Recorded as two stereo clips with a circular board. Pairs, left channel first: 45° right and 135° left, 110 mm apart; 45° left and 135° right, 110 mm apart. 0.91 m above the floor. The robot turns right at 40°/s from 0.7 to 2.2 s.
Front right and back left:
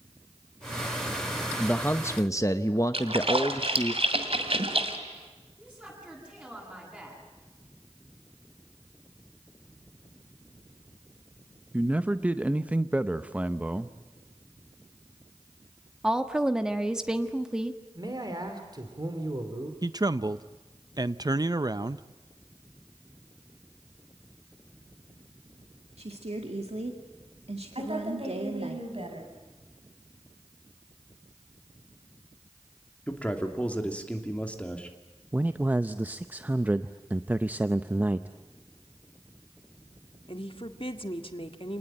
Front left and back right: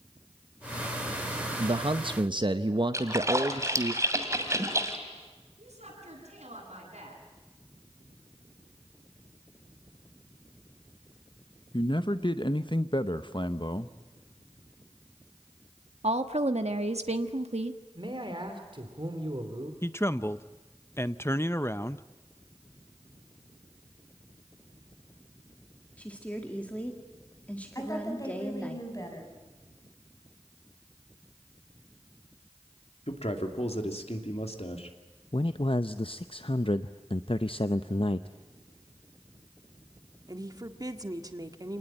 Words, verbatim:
The huntsman said he wanted the old sheep. You slapped your tail on my back. You never did anything better, Flambeau. All preliminaries being complete. May I ask to whom you allude? He trembled, and turning around, she steered easily, and she could run day and night. Better. Hoopdriver pulls at his skimpy mustache. When it was the six hundred thirty-seventh night, and he forbids me to make any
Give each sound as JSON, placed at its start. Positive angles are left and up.
{"t": 1.6, "sound": "a man speaking", "azimuth_deg": -125, "distance_m": 0.8}
{"t": 2.9, "sound": "a splash", "azimuth_deg": 165, "distance_m": 2.0}
{"t": 5.6, "sound": "a woman speaking", "azimuth_deg": -145, "distance_m": 9.5}
{"t": 11.7, "sound": "a man speaking", "azimuth_deg": 60, "distance_m": 1.0}
{"t": 16.0, "sound": "a woman speaking", "azimuth_deg": -140, "distance_m": 1.3}
{"t": 17.9, "sound": "a man speaking", "azimuth_deg": -175, "distance_m": 3.0}
{"t": 19.8, "sound": "a man speaking", "azimuth_deg": 100, "distance_m": 0.6}
{"t": 26.0, "sound": "a woman speaking", "azimuth_deg": 125, "distance_m": 2.0}
{"t": 27.8, "sound": "a woman speaking", "azimuth_deg": 105, "distance_m": 5.5}
{"t": 33.1, "sound": "a man speaking", "azimuth_deg": 35, "distance_m": 2.5}
{"t": 35.3, "sound": "a man speaking", "azimuth_deg": 65, "distance_m": 0.6}
{"t": 40.3, "sound": "a woman speaking", "azimuth_deg": -80, "distance_m": 1.7}